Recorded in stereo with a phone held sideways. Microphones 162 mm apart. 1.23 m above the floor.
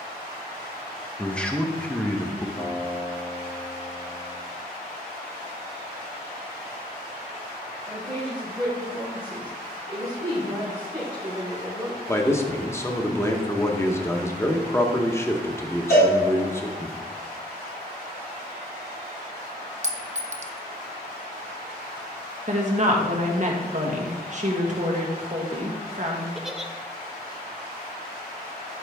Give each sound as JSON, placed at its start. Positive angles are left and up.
{"t": 1.2, "sound": "a man speaking", "side_deg": 5, "distance_m": 0.9}
{"t": 2.6, "sound": "a guitar", "side_deg": 30, "distance_m": 2.5}
{"t": 7.9, "sound": "a woman speaking", "side_deg": -20, "distance_m": 3.5}
{"t": 12.1, "sound": "a man speaking", "side_deg": 15, "distance_m": 0.9}
{"t": 15.9, "sound": "a cowbell", "side_deg": 80, "distance_m": 4.0}
{"t": 19.8, "sound": "a clink", "side_deg": -45, "distance_m": 0.6}
{"t": 22.5, "sound": "a woman speaking", "side_deg": -45, "distance_m": 1.5}
{"t": 26.4, "sound": "a giggle", "side_deg": 0, "distance_m": 0.8}